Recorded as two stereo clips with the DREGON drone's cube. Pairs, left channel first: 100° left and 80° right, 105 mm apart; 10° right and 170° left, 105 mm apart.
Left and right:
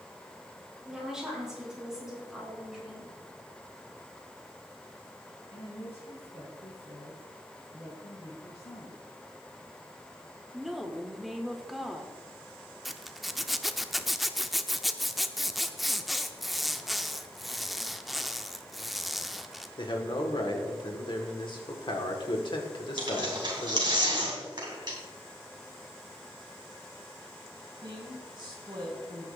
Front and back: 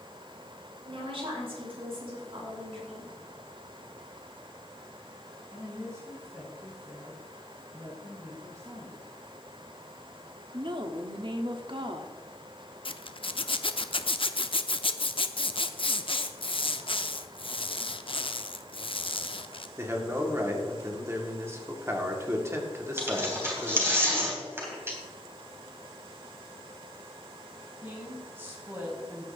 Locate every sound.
0.8 s a woman speaking: 165° right, 5 m
5.5 s a woman speaking: 100° left, 4 m
10.5 s a woman speaking: 170° right, 1.4 m
12.8 s a zipper: 10° left, 0.7 m
19.8 s a man speaking: 115° left, 1.9 m
23.0 s tearing paper: 125° right, 3 m
27.8 s a woman speaking: 120° right, 4 m